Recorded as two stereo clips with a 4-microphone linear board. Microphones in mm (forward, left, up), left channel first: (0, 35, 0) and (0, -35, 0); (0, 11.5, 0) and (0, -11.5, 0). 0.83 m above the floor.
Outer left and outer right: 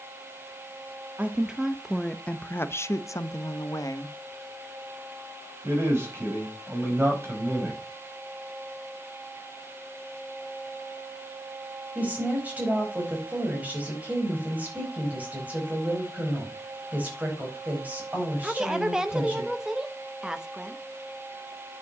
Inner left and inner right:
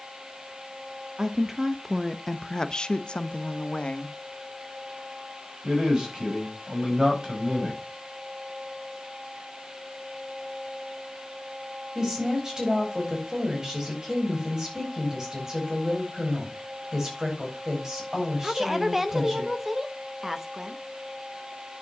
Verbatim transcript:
I can try for it and perhaps shoot something on the way. It is, Kitty, only not to mimic. He snatched it off with a flourish as he came within speaking distance of the little colonel, his freckled face all ashine with pleasure. Have you ever been to the Emerald City? Asked Gwen.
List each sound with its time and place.
1.2 s a woman speaking: 20° right (ahead or behind), 0.9 m; by 4.2 s 55° left (ahead or behind), 1.2 m
5.6 s a man speaking: 30° right (ahead or behind), 5.5 m
11.9 s a woman speaking: 25° right (ahead or behind), 4.5 m
18.4 s a woman speaking: 10° right (ahead or behind), 1.1 m